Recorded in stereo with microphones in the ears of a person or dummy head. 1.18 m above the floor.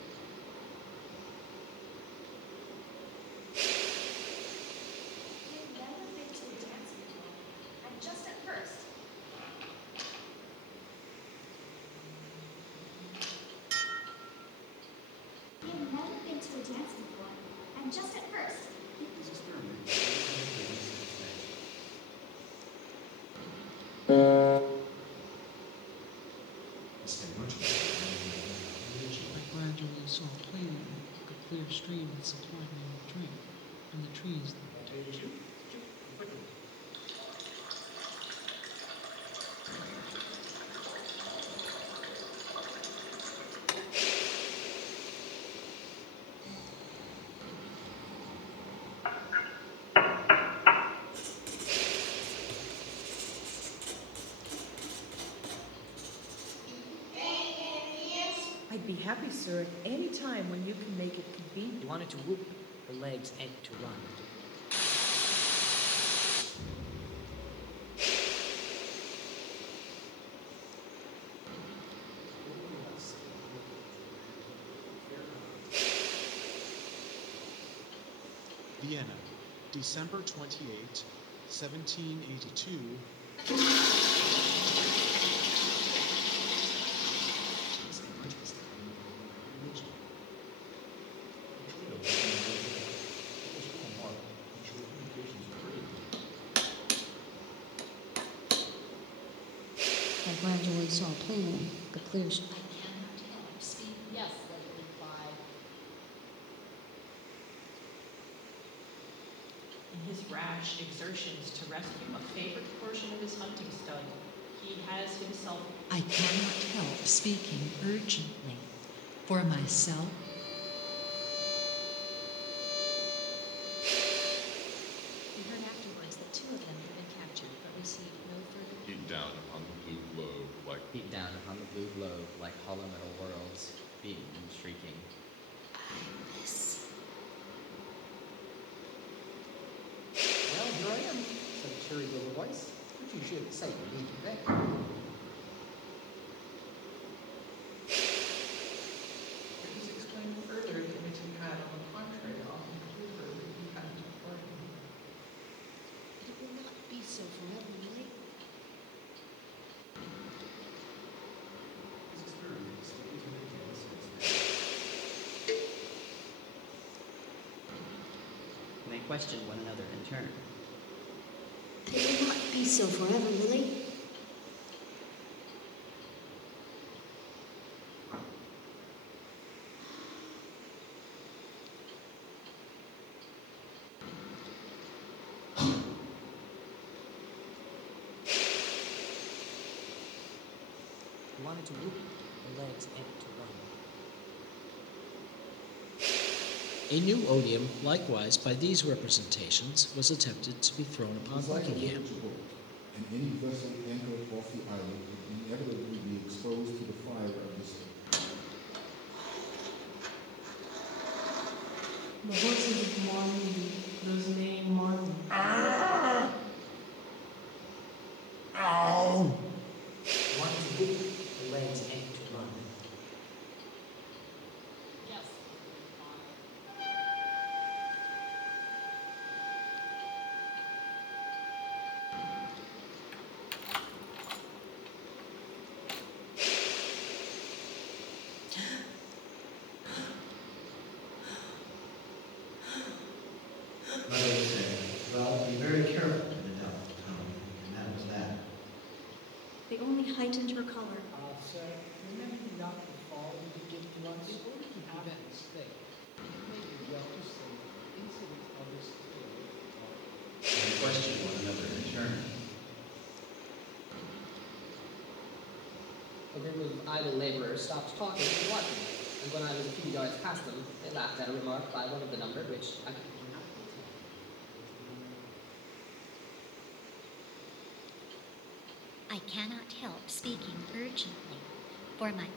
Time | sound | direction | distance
5.5 | a woman speaking | 5° right (ahead or behind) | 6 m
9.2 | a squeak | 25° right (ahead or behind) | 4.5 m
13.7 | dishes clattering | 80° right | 0.8 m
15.6 | a woman speaking | 70° left (ahead or behind) | 2.5 m
19.1 | a man speaking | 20° right (ahead or behind) | 2.5 m
24.1 | a piano | 35° left (ahead or behind) | 0.5 m
27.0 | a man speaking | 80° right | 5 m
29.3 | a woman speaking | 35° left (ahead or behind) | 1.0 m
34.6 | a man speaking | 80° left | 1.7 m
36.9 | a running tap | 65° right (ahead or behind) | 2.5 m
43.7 | boiling | 85° left | 1.2 m
46.4 | snoring | 45° right (ahead or behind) | 3.5 m
49.0 | hammering | 25° left (ahead or behind) | 1.0 m
51.1 | writing | 50° right (ahead or behind) | 1.6 m
56.6 | singing | 40° right (ahead or behind) | 3.5 m
58.7 | a woman speaking | 15° right (ahead or behind) | 1.1 m
61.8 | a man speaking | 5° right (ahead or behind) | 1.0 m
64.7 | a hiss | 10° left (ahead or behind) | 0.8 m
66.5 | an explosion | 50° right (ahead or behind) | 6.5 m
72.4 | a man speaking | 60° right (ahead or behind) | 2.5 m
78.8 | a man speaking | 25° right (ahead or behind) | 0.5 m
83.4 | a toilet flushing | 25° left (ahead or behind) | 3 m
87.9 | a man speaking | 65° left (ahead or behind) | 1.4 m
91.6 | a man speaking | 10° right (ahead or behind) | 2.5 m
96.1 | hammering | 55° right (ahead or behind) | 0.9 m
100.2 | a woman speaking | 25° right (ahead or behind) | 0.7 m
102.5 | a woman speaking | 35° left (ahead or behind) | 3.5 m
104.1 | a woman speaking | 15° left (ahead or behind) | 1.2 m
109.9 | a woman speaking | 20° right (ahead or behind) | 3 m
115.9 | a woman speaking | 30° left (ahead or behind) | 0.6 m
120.2 | a violin | 5° right (ahead or behind) | 0.6 m
125.4 | a woman speaking | 70° left (ahead or behind) | 1.1 m
128.9 | a man speaking | 10° left (ahead or behind) | 1.2 m
130.9 | a man speaking | 5° right (ahead or behind) | 0.6 m
135.7 | whispering | 60° right (ahead or behind) | 3.5 m
140.5 | a man speaking | 20° left (ahead or behind) | 1.3 m
144.5 | an explosion | 80° right | 1.7 m
149.6 | a woman speaking | 25° right (ahead or behind) | 5.5 m
156.2 | a woman speaking | 50° right (ahead or behind) | 1.2 m
162.1 | a man speaking | 70° right (ahead or behind) | 6 m
165.5 | a cowbell | 45° left (ahead or behind) | 0.7 m
168.8 | a man speaking | 10° right (ahead or behind) | 0.9 m
171.9 | a woman speaking | 60° left (ahead or behind) | 1.2 m
178.1 | an explosion | 15° right (ahead or behind) | 0.8 m
179.8 | cutlery clinking | 50° right (ahead or behind) | 6 m
185.6 | a thud | 35° left (ahead or behind) | 5 m
191.4 | a man speaking | 25° right (ahead or behind) | 0.7 m
196.9 | a man speaking | 50° left (ahead or behind) | 0.6 m
201.2 | a man speaking | 35° right (ahead or behind) | 1.0 m
207.9 | keys jangling | 70° right (ahead or behind) | 1.1 m
212.2 | a woman speaking | 45° right (ahead or behind) | 1.9 m
215.3 | a shout | 10° right (ahead or behind) | 0.7 m
220.3 | a man speaking | 15° left (ahead or behind) | 4 m
224.9 | a woman speaking | 35° right (ahead or behind) | 3 m
226.7 | a trumpet | 30° left (ahead or behind) | 4 m
233.1 | keys jangling | 5° left (ahead or behind) | 0.8 m
238.5 | a gasp | 35° left (ahead or behind) | 3.5 m
244.1 | a man speaking | 70° right (ahead or behind) | 6.5 m
249.7 | a woman speaking | 50° left (ahead or behind) | 1.8 m
251.1 | a man speaking | 15° right (ahead or behind) | 2.5 m
254.3 | a man speaking | 45° left (ahead or behind) | 0.9 m
260.5 | a man speaking | 40° right (ahead or behind) | 6 m
266.3 | a man speaking | 5° right (ahead or behind) | 1.2 m
273.1 | a man speaking | 15° right (ahead or behind) | 3.5 m
279.1 | a woman speaking | centre (ahead or behind) | 0.6 m